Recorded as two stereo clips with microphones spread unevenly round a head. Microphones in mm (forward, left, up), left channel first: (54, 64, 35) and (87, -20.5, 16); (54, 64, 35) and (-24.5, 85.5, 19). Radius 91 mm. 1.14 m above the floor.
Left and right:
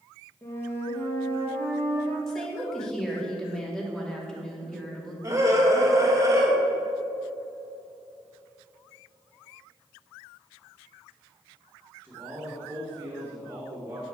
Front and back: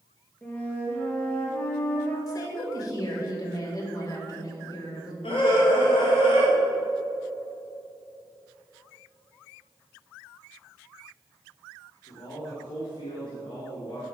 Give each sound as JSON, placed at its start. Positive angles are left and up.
{"t": 0.4, "sound": "a flute", "azimuth_deg": 55, "distance_m": 3.5}
{"t": 2.3, "sound": "a woman speaking", "azimuth_deg": 25, "distance_m": 3.0}
{"t": 5.2, "sound": "a scream", "azimuth_deg": -15, "distance_m": 4.0}
{"t": 12.0, "sound": "a man speaking", "azimuth_deg": 0, "distance_m": 2.5}